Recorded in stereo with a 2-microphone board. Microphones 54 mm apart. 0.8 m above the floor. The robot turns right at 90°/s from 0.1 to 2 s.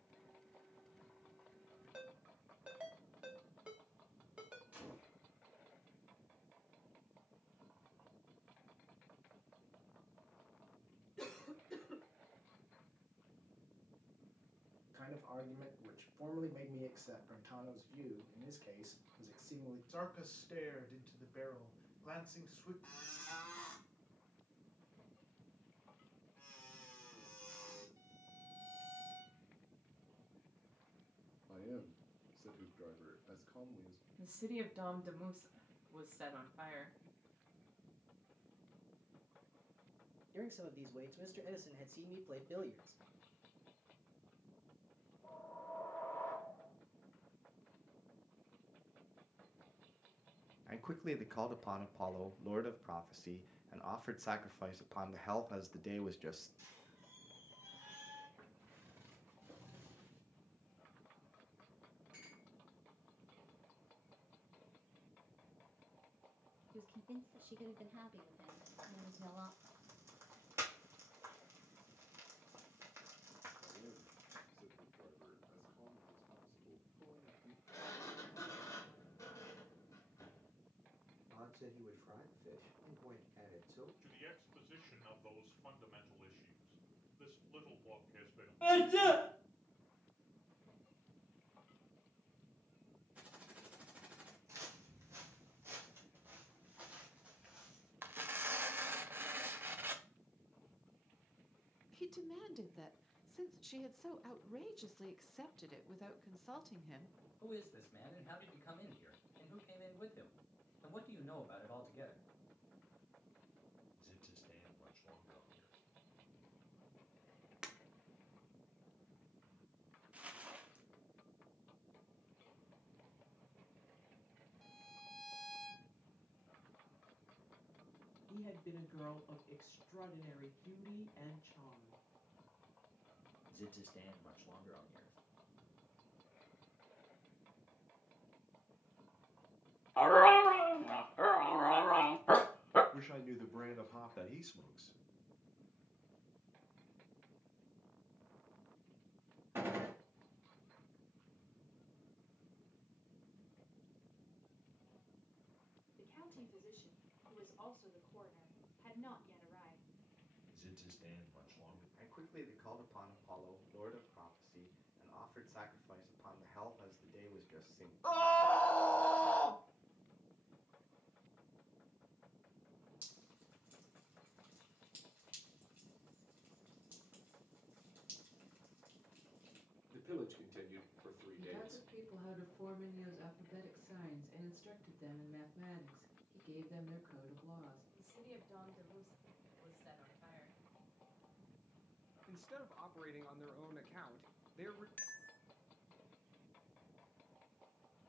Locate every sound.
1.9 s a ringtone: 15° right (ahead or behind), 1.3 m; by 4.6 s 20° right (ahead or behind), 1.3 m
4.7 s a gunshot: 30° right (ahead or behind), 3 m
11.2 s a cough: 5° left (ahead or behind), 2.5 m
14.9 s a man speaking: 75° right (ahead or behind), 1.8 m
19.9 s a man speaking: 20° left (ahead or behind), 1.8 m
22.8 s a squeak: 25° left (ahead or behind), 1.9 m
28.0 s a violin: 75° right (ahead or behind), 1.5 m
31.5 s a man speaking: centre (ahead or behind), 1.2 m
34.2 s a woman speaking: 25° right (ahead or behind), 1.0 m
40.3 s a man speaking: 40° right (ahead or behind), 0.9 m
45.2 s a whoosh: 40° left (ahead or behind), 1.2 m
50.7 s a man speaking: 5° right (ahead or behind), 0.6 m
56.6 s a squeak: 60° right (ahead or behind), 2.5 m
58.4 s footsteps: 50° right (ahead or behind), 3.5 m; by 60.2 s 40° right (ahead or behind), 2.5 m
62.1 s a clink: 15° right (ahead or behind), 3 m
66.7 s a woman speaking: 35° right (ahead or behind), 1.0 m
68.5 s frying: 50° right (ahead or behind), 1.3 m
73.6 s a man speaking: 40° right (ahead or behind), 3.5 m
77.7 s a sliding door: 70° left (ahead or behind), 1.2 m
81.3 s a man speaking: 70° right (ahead or behind), 2 m
84.0 s a man speaking: 15° right (ahead or behind), 2.5 m
88.6 s a scream: 25° left (ahead or behind), 0.7 m
93.2 s typing on a keyboard: 25° right (ahead or behind), 1.4 m
94.5 s footsteps: 65° right (ahead or behind), 1.7 m; by 97.9 s 15° right (ahead or behind), 2 m
98.0 s tearing paper: 40° right (ahead or behind), 0.5 m
101.9 s a woman speaking: 5° left (ahead or behind), 0.6 m
107.4 s a man speaking: 50° left (ahead or behind), 1.4 m
114.0 s a man speaking: 20° left (ahead or behind), 1.9 m
117.6 s breaking glass: 15° right (ahead or behind), 0.7 m
120.1 s crumpling: 25° right (ahead or behind), 0.6 m
124.6 s a violin: 5° left (ahead or behind), 0.5 m
128.3 s a woman speaking: 60° left (ahead or behind), 1.6 m
133.5 s a man speaking: 35° left (ahead or behind), 0.9 m
140.0 s a dog barking: 30° left (ahead or behind), 0.6 m
142.9 s a man speaking: 10° left (ahead or behind), 0.9 m
149.6 s a gunshot: 50° right (ahead or behind), 1.4 m
156.0 s a woman speaking: 35° left (ahead or behind), 1.5 m
160.5 s a man speaking: 15° right (ahead or behind), 1.9 m
161.9 s a man speaking: 5° right (ahead or behind), 3 m
168.0 s a scream: 30° left (ahead or behind), 0.6 m
173.0 s dripping: 35° right (ahead or behind), 2 m
179.9 s a man speaking: 65° right (ahead or behind), 1.8 m
181.4 s a woman speaking: 35° right (ahead or behind), 2.5 m
187.9 s a woman speaking: 10° right (ahead or behind), 3 m
192.3 s a man speaking: centre (ahead or behind), 0.6 m
195.0 s a bell: 35° left (ahead or behind), 0.6 m